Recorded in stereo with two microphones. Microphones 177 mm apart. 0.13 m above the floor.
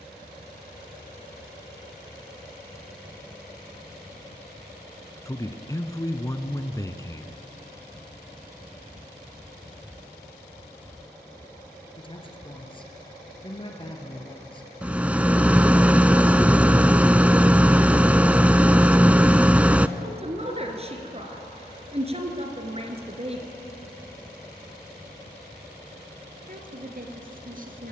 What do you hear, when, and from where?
5.2 s a man speaking: 20° left (ahead or behind), 1.0 m
11.9 s a woman speaking: 30° left (ahead or behind), 2.5 m
14.8 s a rattle: 10° right (ahead or behind), 0.6 m
20.0 s a woman speaking: 35° right (ahead or behind), 2.5 m
26.5 s a woman speaking: 55° right (ahead or behind), 2.5 m